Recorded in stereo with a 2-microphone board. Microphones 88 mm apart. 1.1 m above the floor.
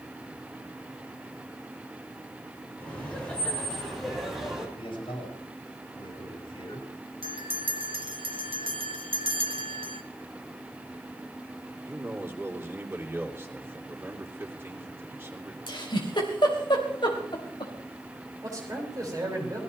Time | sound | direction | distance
2.8 | laughter | 15° left (ahead or behind) | 7 m
4.8 | a man speaking | 80° left | 6.5 m
7.2 | a bell | 75° right (ahead or behind) | 1.4 m
11.8 | a man speaking | 25° right (ahead or behind) | 2.5 m
15.7 | a giggle | 60° left (ahead or behind) | 3.5 m
18.4 | a man speaking | 40° right (ahead or behind) | 7 m